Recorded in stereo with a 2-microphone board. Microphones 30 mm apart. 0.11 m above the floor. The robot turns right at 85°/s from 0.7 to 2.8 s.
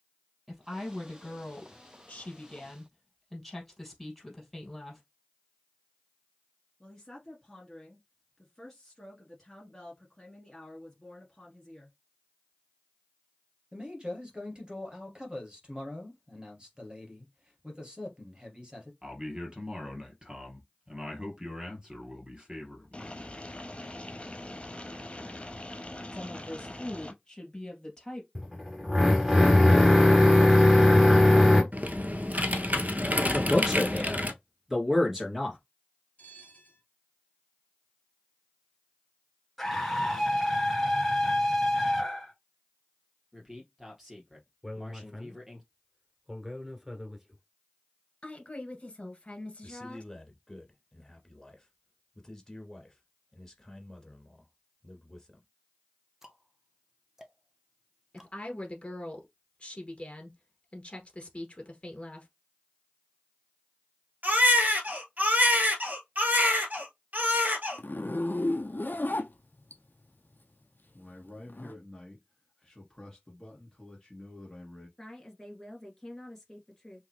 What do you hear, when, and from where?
0.5 s a woman speaking: straight ahead, 2.5 m; by 5.0 s 175° left, 2.5 m
6.8 s a woman speaking: 10° left (ahead or behind), 1.7 m
13.7 s a man speaking: 25° right (ahead or behind), 2 m
19.0 s a man speaking: 25° right (ahead or behind), 2.5 m
22.9 s boiling: 35° left (ahead or behind), 0.9 m
26.1 s a woman speaking: 20° left (ahead or behind), 2.5 m
28.4 s a drill: 10° right (ahead or behind), 1.7 m
31.7 s typing on a keyboard: 50° right (ahead or behind), 0.7 m
33.3 s a man speaking: 10° right (ahead or behind), 1.9 m
36.2 s a bell: 45° left (ahead or behind), 2.5 m
39.6 s a scream: 5° left (ahead or behind), 1.8 m
43.3 s a man speaking: 10° right (ahead or behind), 1.9 m
44.6 s a man speaking: 10° right (ahead or behind), 1.3 m
48.2 s a woman speaking: 40° left (ahead or behind), 1.6 m
49.6 s a man speaking: 15° left (ahead or behind), 1.4 m
56.2 s ticking: 10° right (ahead or behind), 0.8 m
58.1 s a woman speaking: 35° left (ahead or behind), 1.7 m
64.2 s a baby crying: 55° right (ahead or behind), 1.2 m
67.8 s a zipper: 80° left, 0.6 m
70.9 s a man speaking: 15° left (ahead or behind), 1.6 m
75.0 s a woman speaking: 10° left (ahead or behind), 2.0 m